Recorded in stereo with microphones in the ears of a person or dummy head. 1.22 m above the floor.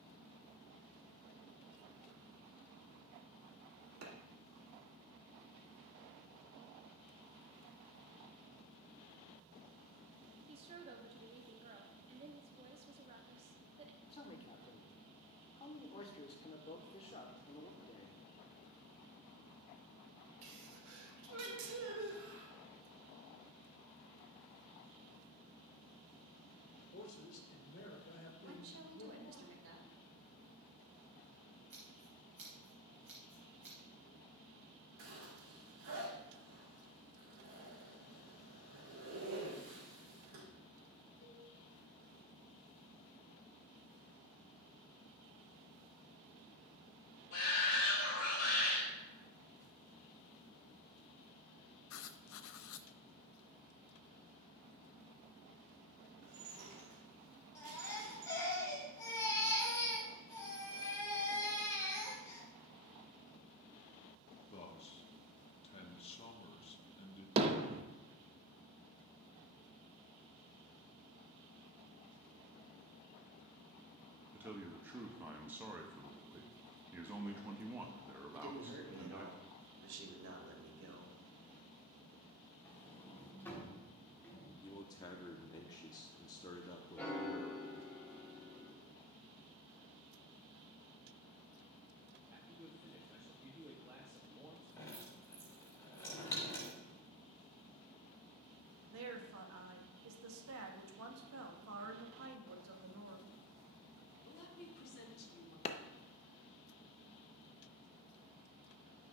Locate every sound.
4.0 s a clap: 85° right, 2.0 m
10.5 s a woman speaking: 25° right (ahead or behind), 0.6 m
14.0 s a man speaking: 25° left (ahead or behind), 1.1 m
20.4 s a sneeze: 75° right (ahead or behind), 3.5 m
26.7 s a man speaking: 55° left (ahead or behind), 3 m
28.4 s a woman speaking: 75° right (ahead or behind), 1.9 m
31.7 s scissors: 30° right (ahead or behind), 1.5 m
35.0 s a zipper: 60° right (ahead or behind), 3.5 m
41.2 s a cowbell: 55° left (ahead or behind), 1.0 m
47.3 s a shout: 60° left (ahead or behind), 1.7 m
51.9 s writing: 65° left (ahead or behind), 0.5 m
56.2 s dishes clattering: 45° right (ahead or behind), 1.8 m
57.5 s a baby crying: 20° left (ahead or behind), 1.9 m
64.5 s a man speaking: 35° left (ahead or behind), 1.2 m
67.4 s hammering: 30° right (ahead or behind), 0.7 m
74.3 s a man speaking: 15° right (ahead or behind), 0.5 m
78.3 s a man speaking: 70° right (ahead or behind), 1.9 m
82.7 s a sliding door: 15° left (ahead or behind), 1.8 m
84.6 s a man speaking: 25° left (ahead or behind), 0.7 m
87.0 s a piano: 10° left (ahead or behind), 1.4 m
92.3 s a man speaking: 10° right (ahead or behind), 0.7 m
94.8 s dripping: 15° left (ahead or behind), 4.5 m
98.9 s a woman speaking: 80° right, 1.4 m
104.2 s a woman speaking: 55° left (ahead or behind), 2 m
105.7 s a clap: 40° left (ahead or behind), 0.6 m